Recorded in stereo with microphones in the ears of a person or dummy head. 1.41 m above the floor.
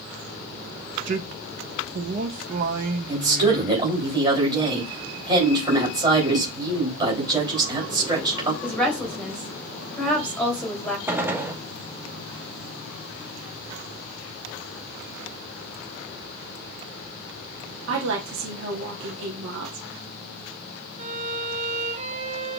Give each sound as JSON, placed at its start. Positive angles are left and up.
{"t": 1.1, "sound": "a man speaking", "side_deg": -45, "distance_m": 0.6}
{"t": 3.1, "sound": "a woman speaking", "side_deg": -25, "distance_m": 3.0}
{"t": 8.6, "sound": "a woman speaking", "side_deg": 5, "distance_m": 3.0}
{"t": 11.1, "sound": "a gunshot", "side_deg": -10, "distance_m": 0.9}
{"t": 17.9, "sound": "a woman speaking", "side_deg": -80, "distance_m": 1.0}
{"t": 21.0, "sound": "a violin", "side_deg": -35, "distance_m": 0.6}